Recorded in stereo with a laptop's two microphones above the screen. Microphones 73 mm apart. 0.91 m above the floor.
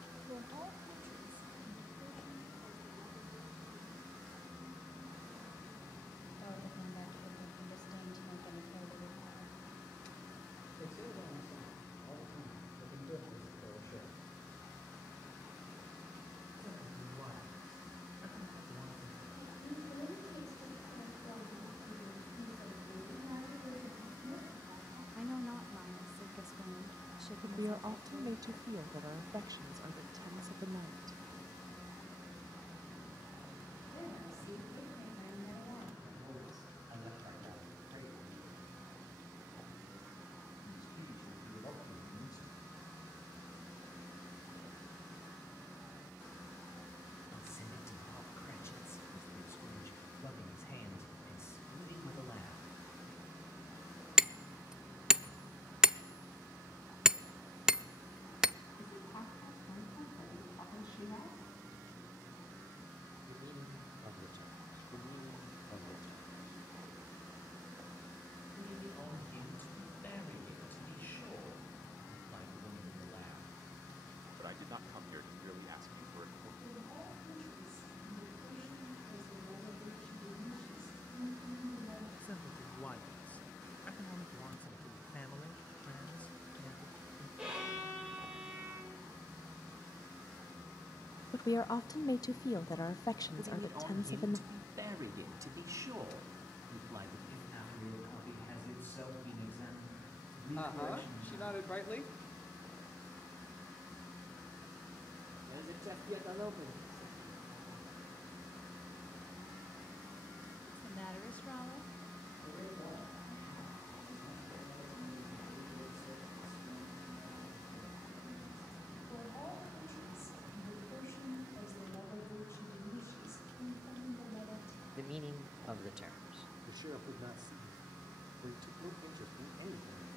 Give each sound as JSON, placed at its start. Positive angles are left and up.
{"t": 0.3, "sound": "a woman speaking", "side_deg": -60, "distance_m": 1.5}
{"t": 6.4, "sound": "a woman speaking", "side_deg": 70, "distance_m": 4.0}
{"t": 10.8, "sound": "a man speaking", "side_deg": 45, "distance_m": 3.0}
{"t": 16.6, "sound": "a man speaking", "side_deg": -15, "distance_m": 4.0}
{"t": 19.4, "sound": "a woman speaking", "side_deg": 60, "distance_m": 6.5}
{"t": 23.0, "sound": "a woman speaking", "side_deg": -40, "distance_m": 7.0}
{"t": 25.1, "sound": "a woman speaking", "side_deg": -5, "distance_m": 0.9}
{"t": 27.4, "sound": "a woman speaking", "side_deg": -60, "distance_m": 0.6}
{"t": 33.9, "sound": "a woman speaking", "side_deg": 55, "distance_m": 7.0}
{"t": 36.0, "sound": "a man speaking", "side_deg": -65, "distance_m": 8.0}
{"t": 40.6, "sound": "a man speaking", "side_deg": 65, "distance_m": 6.0}
{"t": 47.3, "sound": "a man speaking", "side_deg": 40, "distance_m": 5.0}
{"t": 54.2, "sound": "hammering", "side_deg": -10, "distance_m": 0.5}
{"t": 58.8, "sound": "a woman speaking", "side_deg": 65, "distance_m": 7.5}
{"t": 63.3, "sound": "a man speaking", "side_deg": -75, "distance_m": 2.5}
{"t": 64.9, "sound": "a man speaking", "side_deg": 70, "distance_m": 2.5}
{"t": 68.6, "sound": "a man speaking", "side_deg": 25, "distance_m": 5.5}
{"t": 74.4, "sound": "a man speaking", "side_deg": -60, "distance_m": 1.2}
{"t": 76.6, "sound": "a woman speaking", "side_deg": 10, "distance_m": 9.0}
{"t": 82.2, "sound": "a man speaking", "side_deg": 20, "distance_m": 0.6}
{"t": 87.4, "sound": "a violin", "side_deg": -10, "distance_m": 4.5}
{"t": 91.3, "sound": "a woman speaking", "side_deg": 60, "distance_m": 0.7}
{"t": 93.4, "sound": "a man speaking", "side_deg": -50, "distance_m": 2.5}
{"t": 97.3, "sound": "a man speaking", "side_deg": 30, "distance_m": 6.0}
{"t": 100.6, "sound": "a woman speaking", "side_deg": 20, "distance_m": 2.0}
{"t": 105.5, "sound": "a man speaking", "side_deg": -50, "distance_m": 1.9}
{"t": 110.7, "sound": "a woman speaking", "side_deg": 20, "distance_m": 1.3}
{"t": 112.4, "sound": "a man speaking", "side_deg": 40, "distance_m": 9.0}
{"t": 119.1, "sound": "a woman speaking", "side_deg": 40, "distance_m": 6.0}
{"t": 125.0, "sound": "a man speaking", "side_deg": -10, "distance_m": 1.0}
{"t": 126.7, "sound": "a man speaking", "side_deg": -75, "distance_m": 2.0}